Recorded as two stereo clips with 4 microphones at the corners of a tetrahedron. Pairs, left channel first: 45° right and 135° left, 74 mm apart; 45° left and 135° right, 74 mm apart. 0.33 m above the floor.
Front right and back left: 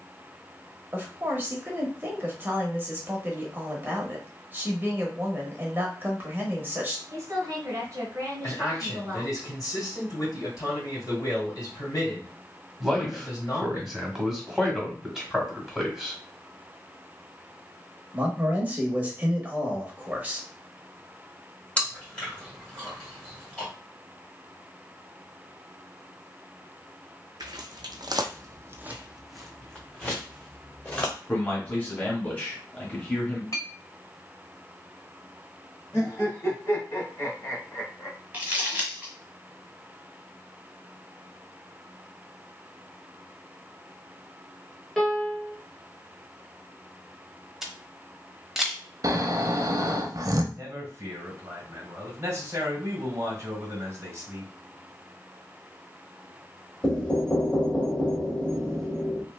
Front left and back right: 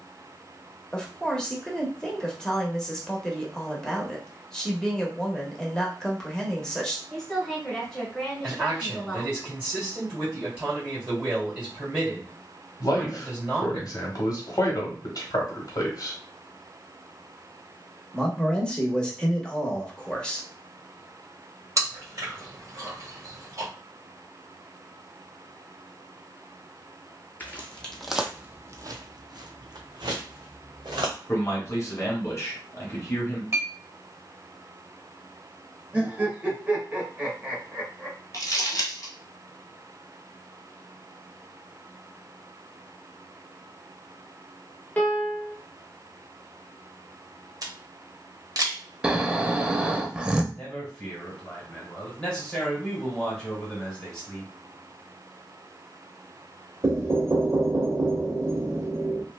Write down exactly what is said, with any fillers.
Of course he couldn't think of telling Missus Pontellier all about it, she being a woman and not comprehending such. He still hankered after a grand An action that is consistent with the autonomy of the will is permitted. Life, does not. For example, is quite out of its proper place. Montmorency was in it all, of course. From my place of ambush, I could hear him. Never fear, replied Manuel. If necessary, we will watch over them as they sleep.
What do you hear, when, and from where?
0.9 s a woman speaking: 115° left, 0.9 m
7.1 s a woman speaking: 125° left, 1.7 m
8.4 s a man speaking: 75° right, 2 m
12.8 s a man speaking: 50° left, 1.5 m
18.1 s a man speaking: 105° left, 0.9 m
21.8 s chewing: 115° right, 1.6 m
27.4 s footsteps: 110° left, 0.9 m; by 31.1 s 110° right, 1.7 m
31.3 s a man speaking: 20° left, 1.5 m
33.5 s a clink: 90° right, 1.8 m
35.9 s laughter: 70° right, 1.1 m
38.3 s crumpling: 70° left, 1.3 m
45.0 s a piano: 35° left, 0.9 m
47.6 s a camera shutter: 140° right, 0.7 m
49.0 s snoring: 150° left, 0.5 m
50.5 s a man speaking: 115° left, 1.7 m
56.8 s knocking: 115° right, 0.8 m